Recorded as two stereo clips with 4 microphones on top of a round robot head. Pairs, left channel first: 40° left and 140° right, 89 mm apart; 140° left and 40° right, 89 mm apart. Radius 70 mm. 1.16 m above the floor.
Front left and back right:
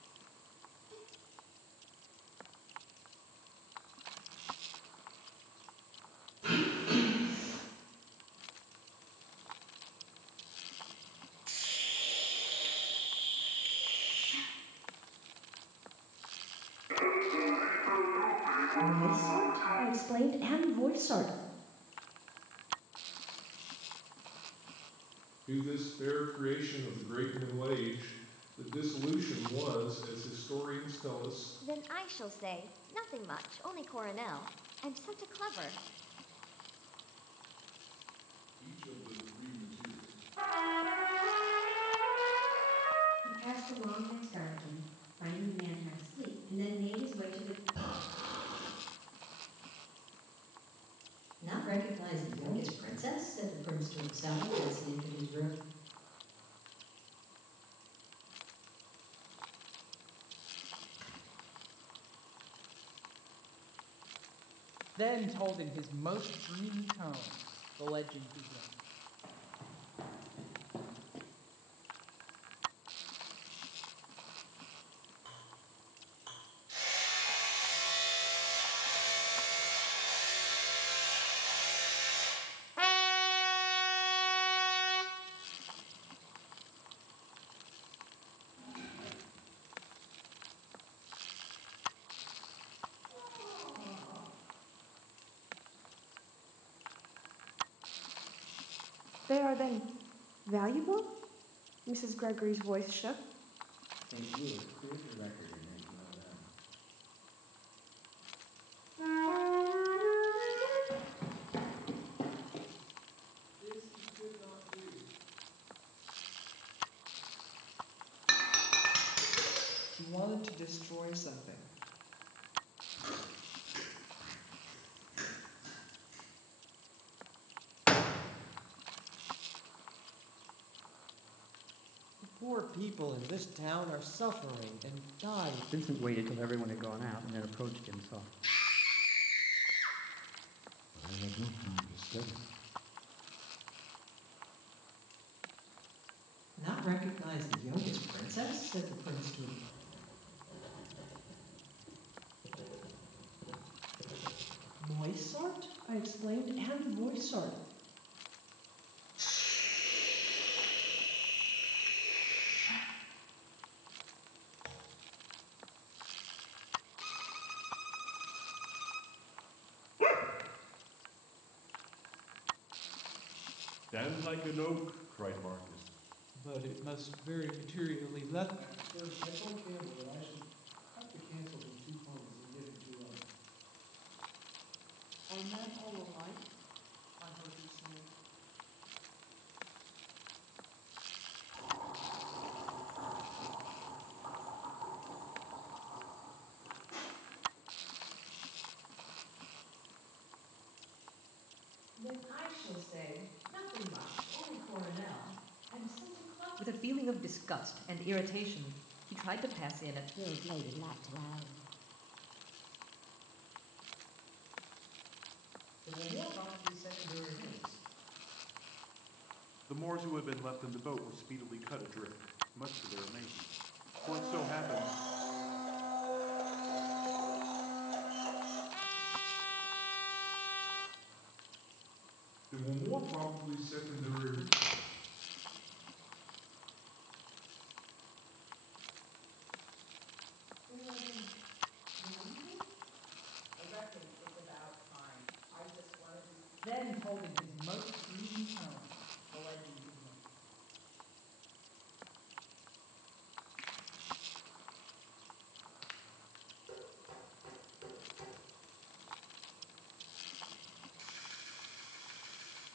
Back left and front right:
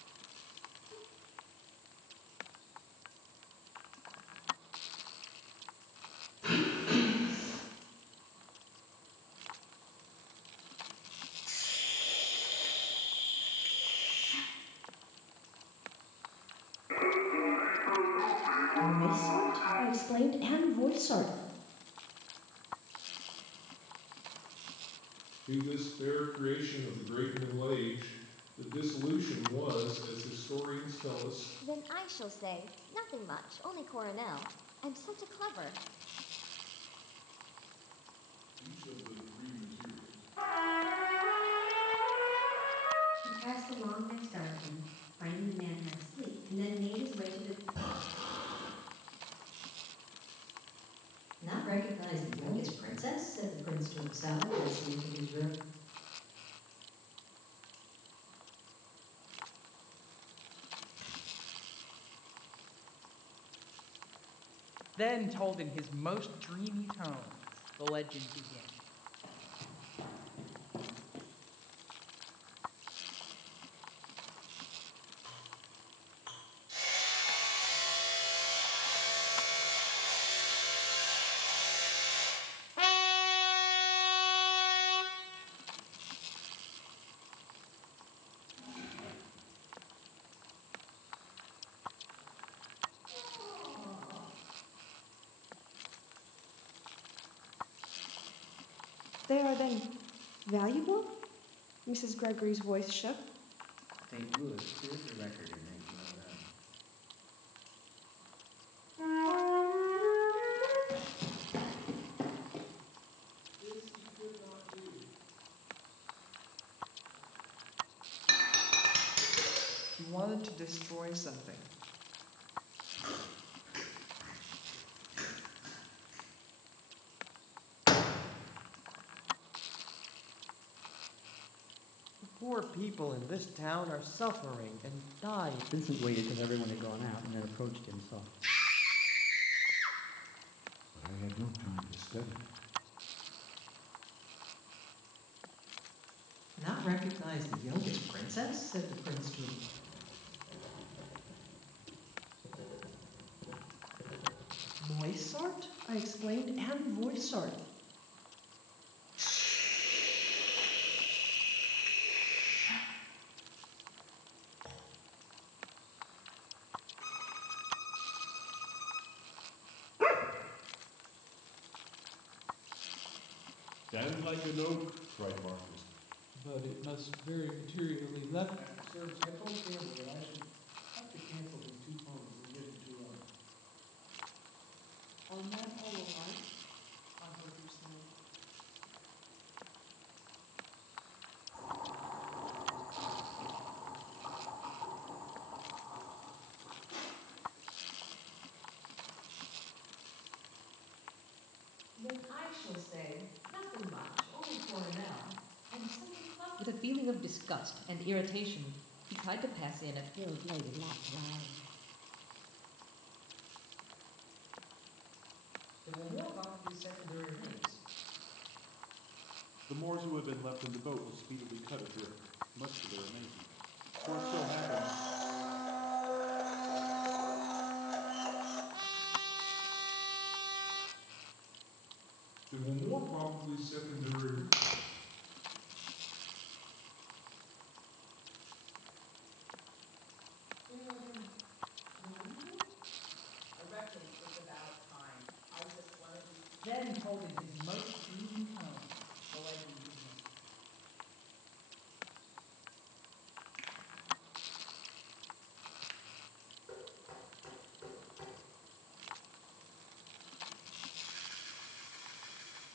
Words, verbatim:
Voice art by Explained and Voice Art. To this fair creation of the great Middle Age, the dissolution was, as historians tell us, Then I shall say, nothing much, only Coronel, and such a clever. Each of the three materials. He passed the long next darkly, finding the man half asleep, and then made his way to the... Not recognize the youngest princess, said the prince to himself, listening to his room. Then told in his most dreamy tone, the legend began. They are then valuable? Missus Gregory's voice shook. Saint Louis cleared the record in nineteen oh nine. This he could not do. He wanted to destroy something. Poor people in this town are suffering and dying. Vincent waited till everyone had gone out and then approached him softly. But I had no time to study. Not recognize the youngest princess, said the prince to him. Voice art? I explained, and voice art. Stand like an oak, cried Marcus. But it must very materially left. After service, I told Campbell that I should have to cancel his two poems and give him two others. Are men all alike? I heard her say. Then I shall say, nothing much, only Coronel, and such a clever... With a feeling of disgust and irritation, he tried to pass in a... The old lady laughed loud. There were more probably secondary links. The Moors who had been left in the boat were speedily cut adrift, much to their amazement. For it so happened... There were more probably secondary... They are then valuable? I reckon it's about time. I just wanted to... Then told in his most dreamy tone, the legend began.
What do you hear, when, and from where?
0.9 s a cowbell: 130° right, 3.5 m
6.4 s throat clearing: 140° right, 4 m
11.5 s a hiss: 165° right, 1.1 m
16.9 s singing: straight behind, 2 m
18.8 s a woman speaking: 155° left, 1.1 m
25.5 s a man speaking: 135° left, 1.4 m
31.6 s a woman speaking: 115° left, 0.5 m
38.6 s a man speaking: 165° right, 3.5 m
40.4 s a trumpet: 175° right, 3 m
43.2 s a woman speaking: 140° right, 5.5 m
47.7 s breathing: 100° right, 3 m
51.4 s a woman speaking: 165° right, 3.5 m
54.5 s a whoosh: 120° right, 4 m
61.0 s snoring: 130° left, 1.7 m
65.0 s a woman speaking: 140° right, 0.7 m
69.2 s footsteps: 145° left, 3 m; by 71.3 s 55° right, 1.2 m
75.2 s a clink: 115° right, 4.5 m
76.7 s hammering: 90° right, 2 m
82.8 s a trumpet: 120° left, 0.8 m
88.6 s a drawer: 140° right, 5 m
93.1 s a squeak: 100° right, 5 m
99.3 s a woman speaking: 155° left, 0.7 m
104.1 s a man speaking: 60° left, 1.8 m
109.0 s a flute: 115° right, 4 m
110.9 s footsteps: 135° right, 1.1 m; by 112.7 s 55° left, 1.8 m
113.6 s a woman speaking: 140° left, 3 m
118.3 s breaking glass: 60° right, 1.5 m
119.9 s a woman speaking: 45° left, 1.0 m
123.0 s chewing: 120° right, 4.5 m
127.9 s a gunshot: 115° left, 0.7 m
132.2 s a man speaking: 150° right, 0.7 m
135.7 s a man speaking: 145° left, 0.8 m
138.4 s a scream: 45° left, 0.7 m
140.9 s a man speaking: 85° left, 0.6 m
146.6 s a woman speaking: 135° right, 2.0 m
149.6 s writing: 95° left, 1.6 m
154.8 s a woman speaking: 130° right, 1.4 m
159.2 s a hiss: 90° left, 0.8 m
164.7 s a clunk: 115° right, 2.5 m
167.0 s a violin: 140° left, 0.8 m
170.0 s a dog barking: 40° left, 0.7 m
173.9 s a man speaking: 115° left, 1.2 m
176.3 s a woman speaking: 125° left, 1.3 m
178.6 s a man speaking: 145° right, 2.5 m
185.3 s a woman speaking: 160° left, 1.5 m
191.5 s boiling: 110° right, 5 m
196.9 s crushing: 105° left, 2.5 m
202.0 s a woman speaking: 135° right, 4.5 m
206.6 s a man speaking: 75° right, 0.8 m
210.2 s a woman speaking: 10° right, 0.7 m
215.9 s a man speaking: 95° left, 2.5 m
219.7 s a man speaking: 60° right, 0.9 m
224.0 s a blender: 130° right, 1.1 m
228.7 s a trumpet: 25° right, 0.6 m
232.5 s a man speaking: 150° left, 3 m
234.5 s tearing paper: 60° right, 0.8 m
240.7 s a woman speaking: 150° right, 4.5 m
243.6 s a woman speaking: 135° right, 4.5 m
246.6 s a woman speaking: 115° left, 1.4 m
253.6 s a pop: 40° right, 0.5 m
256.7 s knocking: 105° right, 5 m
261.0 s a camera shutter: 110° right, 5 m